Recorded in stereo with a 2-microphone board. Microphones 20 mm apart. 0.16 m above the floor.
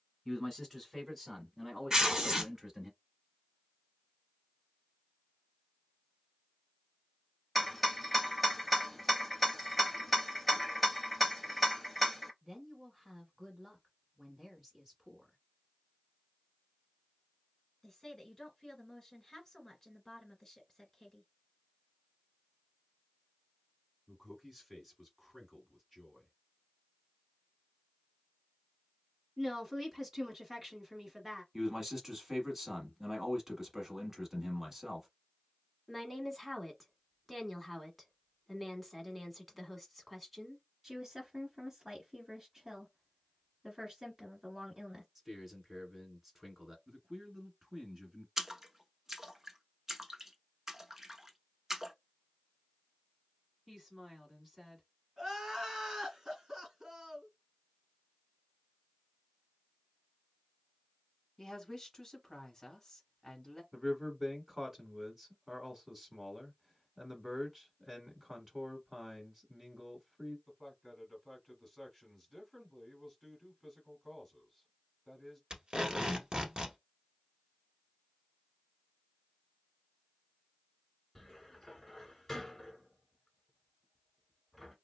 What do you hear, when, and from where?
0.2 s a man speaking: 15° left (ahead or behind), 1.6 m; by 2.9 s 25° right (ahead or behind), 1.7 m
1.9 s tearing paper: 35° right (ahead or behind), 1.2 m
7.5 s a rattle: 5° left (ahead or behind), 0.8 m
12.4 s a woman speaking: 25° right (ahead or behind), 1.8 m
17.8 s a woman speaking: 25° left (ahead or behind), 1.6 m
24.1 s a man speaking: 15° right (ahead or behind), 1.8 m
29.4 s a woman speaking: 20° right (ahead or behind), 1.3 m
31.5 s a man speaking: 25° right (ahead or behind), 1.2 m
35.9 s a woman speaking: 5° right (ahead or behind), 1.0 m
40.8 s a woman speaking: 15° right (ahead or behind), 1.6 m
45.1 s a man speaking: 15° right (ahead or behind), 1.8 m
46.9 s a man speaking: 30° right (ahead or behind), 2 m
48.4 s a splash: 20° right (ahead or behind), 0.5 m
53.7 s a woman speaking: 15° right (ahead or behind), 1.7 m
55.2 s crying: 35° right (ahead or behind), 1.6 m
61.4 s a woman speaking: 20° left (ahead or behind), 1.3 m
63.7 s a man speaking: 15° right (ahead or behind), 1.3 m
70.5 s a man speaking: centre (ahead or behind), 1.6 m
75.5 s tape being pulled: 55° right (ahead or behind), 1.0 m
81.2 s a cupboard door: 5° left (ahead or behind), 1.3 m